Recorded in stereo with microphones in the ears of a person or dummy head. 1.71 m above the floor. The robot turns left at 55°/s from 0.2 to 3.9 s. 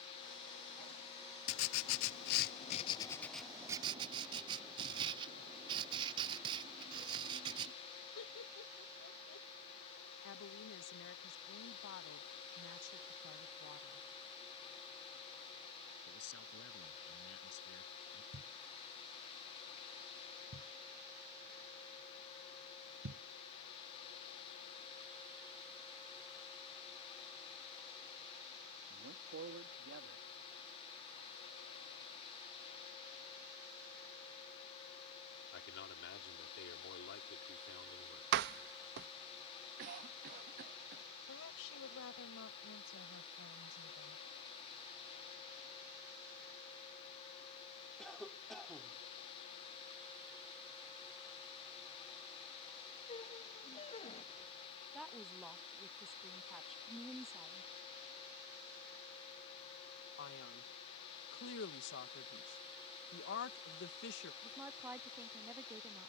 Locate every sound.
1.5 s writing: 105° left; by 7.7 s 30° right
8.2 s laughter: 85° left
10.2 s a woman speaking: 70° left (ahead or behind)
16.1 s a man speaking: 75° left (ahead or behind)
18.3 s a thud: 75° right (ahead or behind)
28.9 s a man speaking: 70° right (ahead or behind)
35.5 s a man speaking: 60° left (ahead or behind)
38.3 s a door slam: 60° right (ahead or behind)
39.8 s a cough: 50° right (ahead or behind)
41.3 s a woman speaking: 75° left (ahead or behind)
48.0 s a cough: centre (ahead or behind)
53.1 s a squeak: 35° left (ahead or behind)
54.9 s a woman speaking: centre (ahead or behind)
60.2 s a man speaking: 65° left (ahead or behind)
64.4 s a woman speaking: 10° right (ahead or behind)